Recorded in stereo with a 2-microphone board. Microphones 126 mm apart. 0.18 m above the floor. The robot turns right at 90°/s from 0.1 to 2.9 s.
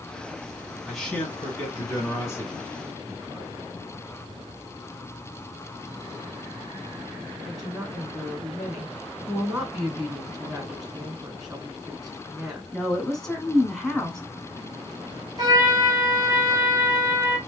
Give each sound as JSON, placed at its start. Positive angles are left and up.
{"t": 0.9, "sound": "a man speaking", "azimuth_deg": -5, "distance_m": 1.8}
{"t": 7.5, "sound": "a woman speaking", "side_deg": -30, "distance_m": 1.9}
{"t": 12.7, "sound": "a woman speaking", "side_deg": 5, "distance_m": 1.2}
{"t": 15.4, "sound": "a trumpet", "side_deg": -35, "distance_m": 1.9}